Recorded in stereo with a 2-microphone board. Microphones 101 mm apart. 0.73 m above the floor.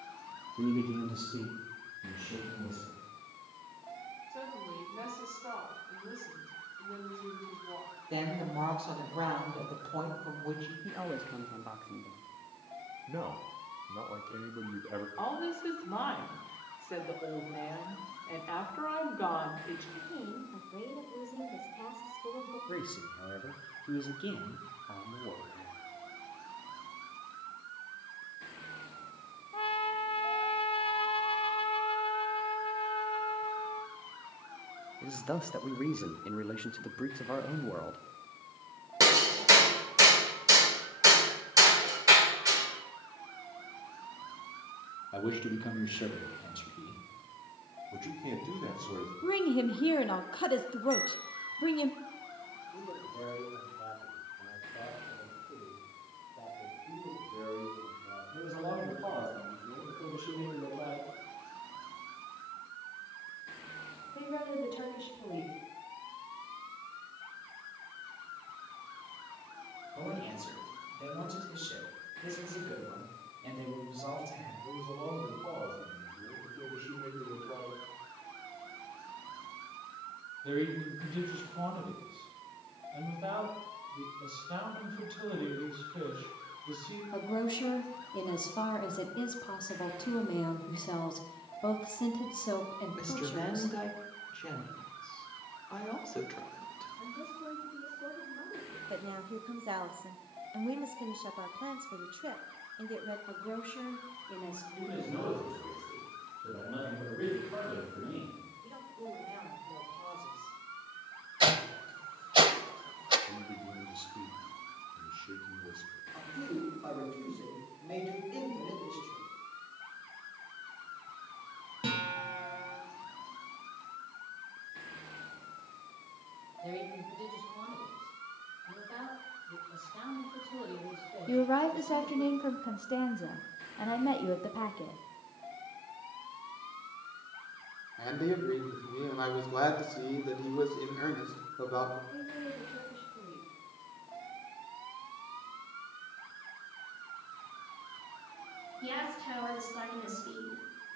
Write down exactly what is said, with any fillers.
Lee began to speak in a shaking whisper. Suddenly, Nessa stopped and listened, and then resumed his walk. Then the marks on the ground at the point from which he... He always comes on Boxing Day. No, not like anybody you've ever... All this is mine, said the old man, and after I'm gone, it... King, afraid of losing his tasks full of books. Very soon, however, he was again on the war path. It is thus that we reason in relation to the brutes of our own world. I wish to become your servant, answered he. But you can't do that sort of thing. Bring him here and I'll cut his throat. Bring him... You look very unhappy, and I thought as I pitied, Doctor, you look very unhappy. There was a longer pause than usual before the shoemaker replied, they run in the Turkish police. Owen answered, they wanted his ship. This was a good one, and they were resolved to have. There was a longer pause than usual before the shoemaker replied, they're eaten in prodigious quantities, and without the astounding fertility of these fish, the sea... A grocer, in as far as it is possible to a man who sells both scented soap and Mister Van Dyke Jennings, I also tried. I'm just going to be escorted mother. But now here comes Allison, and we must finish up our plans for the trip and get rid of a grocer in as... Even his nose was wasted, so that nothing but a rigid cartilage remained. We don't fool around with no pauses. Then he began to speak in a shaking whisper. A few, by refusing, may do infinite mischief. They're eaten in prodigious quantities, and without the astounding fertility of these fish... You arrived this afternoon from Constanza, and I met you at the packet. Andy agreed with me, and I was glad to see that he was in earnest about... We were with the Turkish police. He asked how I was finding his speed.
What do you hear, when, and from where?
0.6 s a man speaking: 50° right (ahead or behind), 1.4 m
4.3 s a woman speaking: 35° right (ahead or behind), 5 m
8.1 s a woman speaking: 65° right (ahead or behind), 2.5 m
10.8 s a man speaking: 15° right (ahead or behind), 0.8 m
13.1 s a man speaking: 35° right (ahead or behind), 0.7 m
15.2 s a woman speaking: 25° left (ahead or behind), 2 m
19.9 s a woman speaking: 30° left (ahead or behind), 1.9 m
22.7 s a man speaking: 50° left (ahead or behind), 1.1 m
29.5 s a trumpet: 65° left (ahead or behind), 0.6 m
35.0 s a man speaking: 10° left (ahead or behind), 0.7 m
39.0 s hammering: 35° right (ahead or behind), 2.0 m
45.1 s a man speaking: 55° left (ahead or behind), 1.5 m
47.9 s a man speaking: 45° right (ahead or behind), 1.9 m
49.2 s a woman speaking: 50° left (ahead or behind), 0.8 m
50.9 s a bell: 45° right (ahead or behind), 3.5 m
52.7 s a man speaking: 65° left (ahead or behind), 2.5 m
56.9 s a man speaking: 45° right (ahead or behind), 5.5 m
58.3 s a man speaking: 45° right (ahead or behind), 4.5 m
64.2 s a woman speaking: 50° left (ahead or behind), 3.5 m
70.0 s a man speaking: 80° right, 7.5 m
74.6 s a man speaking: 25° right (ahead or behind), 5.5 m
80.4 s a man speaking: 55° right (ahead or behind), 3.5 m
87.1 s a woman speaking: 50° left (ahead or behind), 1.3 m
92.9 s a woman speaking: 10° left (ahead or behind), 2.5 m
97.0 s a woman speaking: 80° right, 4 m
98.9 s a woman speaking: 55° right (ahead or behind), 0.8 m
103.3 s a woman speaking: 15° left (ahead or behind), 1.4 m
104.7 s a man speaking: 15° right (ahead or behind), 6.5 m
108.6 s a man speaking: 65° right (ahead or behind), 2.5 m
111.4 s a whoosh: 55° right (ahead or behind), 0.8 m
113.3 s a man speaking: 55° right (ahead or behind), 1.6 m
116.1 s a man speaking: 15° right (ahead or behind), 6 m
121.8 s a guitar: 60° right (ahead or behind), 2 m
126.6 s a man speaking: 50° right (ahead or behind), 3 m
131.3 s a woman speaking: 40° left (ahead or behind), 0.8 m
138.0 s a man speaking: 45° left (ahead or behind), 1.5 m
142.1 s a woman speaking: 80° right, 3.5 m
148.8 s a woman speaking: 75° right (ahead or behind), 7.5 m